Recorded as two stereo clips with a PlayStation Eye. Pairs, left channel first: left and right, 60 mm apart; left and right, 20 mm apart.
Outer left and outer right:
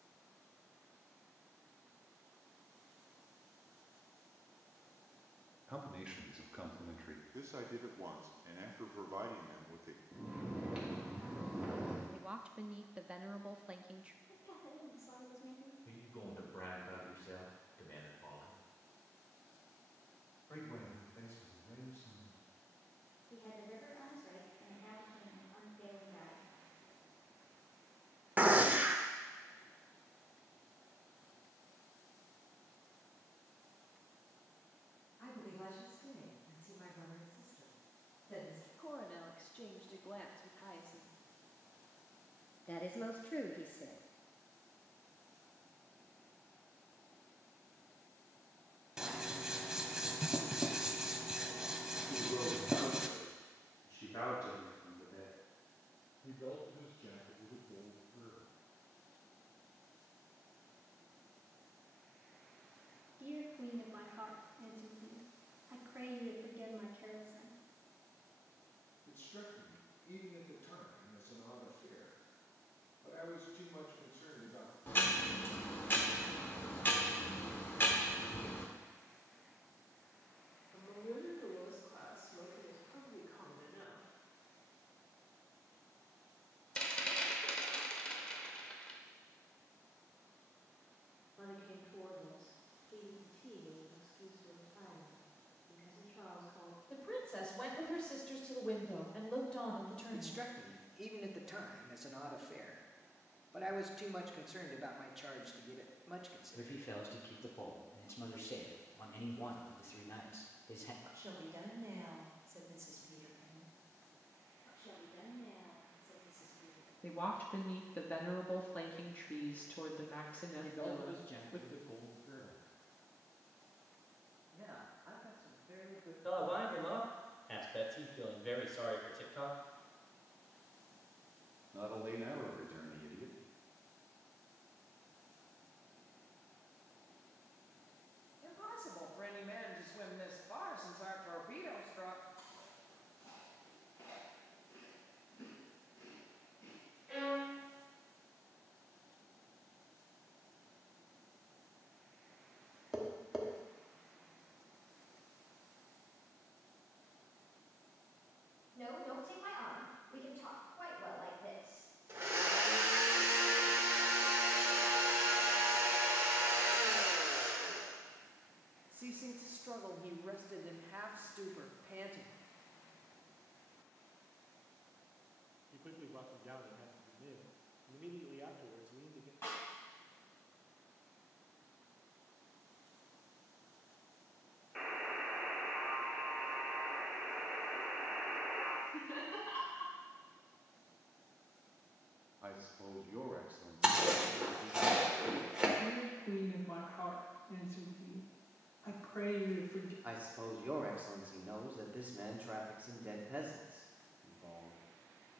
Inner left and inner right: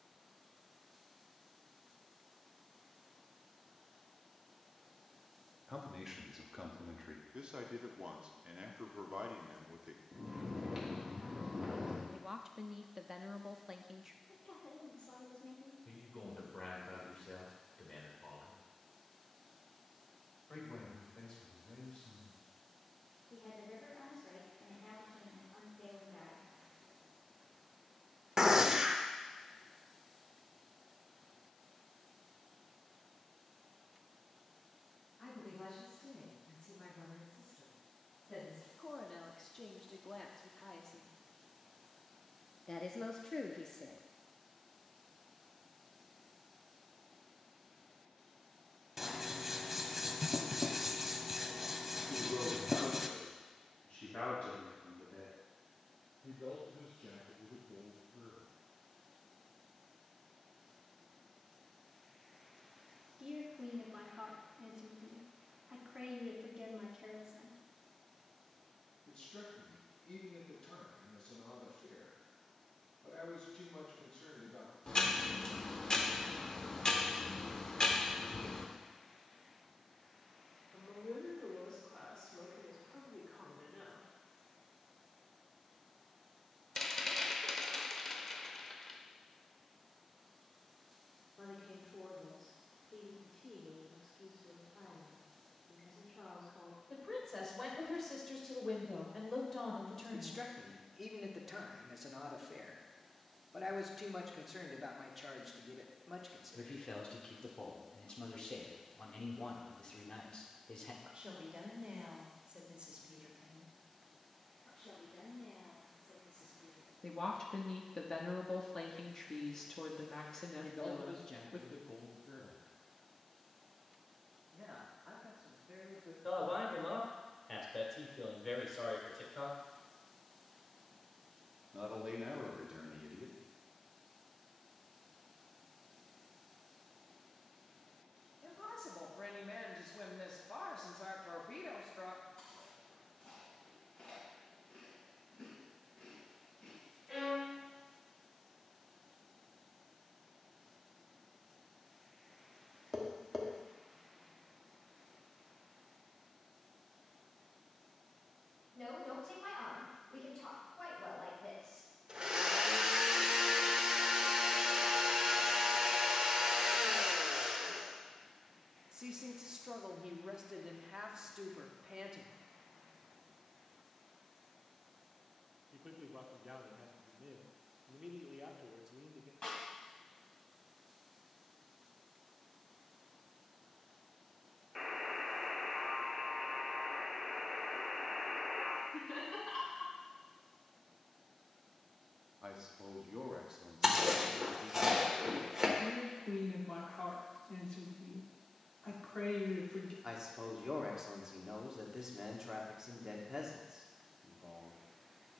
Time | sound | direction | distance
5.7 | a man speaking | 20° right (ahead or behind) | 0.9 m
7.3 | a man speaking | 55° right (ahead or behind) | 0.9 m
10.1 | snoring | 20° right (ahead or behind) | 1.5 m
12.1 | a woman speaking | 20° right (ahead or behind) | 0.5 m
14.3 | a woman speaking | 65° left (ahead or behind) | 1.7 m
15.8 | a man speaking | 45° left (ahead or behind) | 2 m
20.5 | a man speaking | 45° left (ahead or behind) | 2.5 m
23.3 | a woman speaking | 25° left (ahead or behind) | 1.4 m
28.4 | a gunshot | 30° right (ahead or behind) | 0.5 m
35.2 | a woman speaking | 35° left (ahead or behind) | 3.5 m
38.8 | a woman speaking | 25° left (ahead or behind) | 0.7 m
42.7 | a woman speaking | 30° left (ahead or behind) | 0.6 m
49.0 | scissors | 10° right (ahead or behind) | 0.6 m
52.1 | a man speaking | 80° left | 4 m
56.2 | a man speaking | 65° left (ahead or behind) | 2.5 m
63.2 | a woman speaking | 35° right (ahead or behind) | 1.1 m
69.0 | a man speaking | 45° left (ahead or behind) | 4 m
74.9 | ticking | 35° left (ahead or behind) | 1.0 m
80.7 | a woman speaking | 40° left (ahead or behind) | 2 m
86.8 | a rattle | 20° left (ahead or behind) | 0.8 m
91.4 | a woman speaking | 15° left (ahead or behind) | 1.4 m
96.9 | a woman speaking | 15° left (ahead or behind) | 1.9 m
100.1 | a man speaking | 5° right (ahead or behind) | 1.2 m
106.5 | a man speaking | 50° left (ahead or behind) | 1.5 m
111.0 | a woman speaking | 60° right (ahead or behind) | 1.7 m
114.6 | a woman speaking | 65° left (ahead or behind) | 2.5 m
117.0 | a woman speaking | 25° left (ahead or behind) | 0.9 m
120.6 | a man speaking | 35° left (ahead or behind) | 1.3 m
124.5 | a man speaking | 35° right (ahead or behind) | 1.3 m
126.2 | a man speaking | 5° left (ahead or behind) | 1.9 m
131.7 | a man speaking | 35° right (ahead or behind) | 1.3 m
138.4 | a woman speaking | 25° left (ahead or behind) | 1.0 m
142.4 | chewing | 60° left (ahead or behind) | 3.5 m
147.1 | a violin | 5° right (ahead or behind) | 3 m
152.9 | tapping | 10° right (ahead or behind) | 1.2 m
158.7 | a woman speaking | 35° left (ahead or behind) | 4 m
162.1 | a blender | 45° right (ahead or behind) | 1.3 m
168.9 | a woman speaking | 35° right (ahead or behind) | 1.0 m
175.7 | a man speaking | 25° right (ahead or behind) | 1.0 m
179.4 | a snare drum | 45° left (ahead or behind) | 3 m
184.8 | a buzzer | centre (ahead or behind) | 1.1 m
188.9 | laughter | 55° left (ahead or behind) | 3.5 m
192.4 | a man speaking | 30° right (ahead or behind) | 0.9 m
193.8 | chewing | 15° right (ahead or behind) | 1.2 m
195.8 | a woman speaking | 45° left (ahead or behind) | 1.8 m
200.0 | a man speaking | 30° right (ahead or behind) | 1.2 m